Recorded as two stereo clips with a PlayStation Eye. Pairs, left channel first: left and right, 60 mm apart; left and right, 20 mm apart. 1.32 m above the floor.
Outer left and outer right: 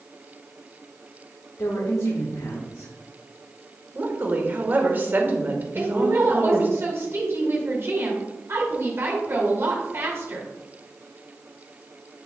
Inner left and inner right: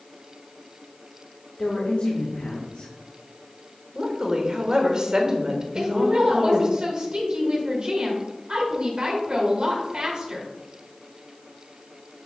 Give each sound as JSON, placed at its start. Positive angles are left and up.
{"t": 1.6, "sound": "a woman speaking", "side_deg": 75, "distance_m": 1.6}
{"t": 4.0, "sound": "a woman speaking", "side_deg": -35, "distance_m": 1.4}
{"t": 5.8, "sound": "a woman speaking", "side_deg": -50, "distance_m": 2.5}